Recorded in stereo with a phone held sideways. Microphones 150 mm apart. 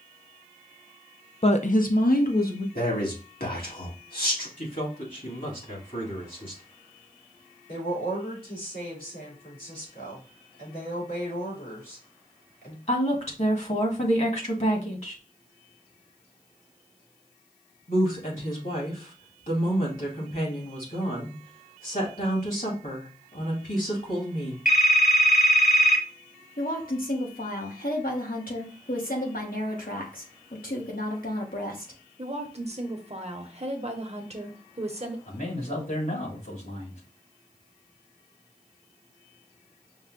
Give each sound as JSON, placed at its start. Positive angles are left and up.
{"t": 1.4, "sound": "a woman speaking", "side_deg": 40, "distance_m": 0.5}
{"t": 2.8, "sound": "a man speaking", "side_deg": 85, "distance_m": 1.9}
{"t": 4.6, "sound": "a man speaking", "side_deg": 70, "distance_m": 2.5}
{"t": 7.7, "sound": "a woman speaking", "side_deg": 85, "distance_m": 3.5}
{"t": 12.9, "sound": "a woman speaking", "side_deg": 50, "distance_m": 1.4}
{"t": 17.9, "sound": "a woman speaking", "side_deg": 70, "distance_m": 2.5}
{"t": 24.6, "sound": "a phone ringing", "side_deg": 80, "distance_m": 3.5}
{"t": 26.6, "sound": "a woman speaking", "side_deg": 75, "distance_m": 1.3}
{"t": 32.2, "sound": "a woman speaking", "side_deg": -45, "distance_m": 0.9}
{"t": 35.3, "sound": "a man speaking", "side_deg": 75, "distance_m": 3.0}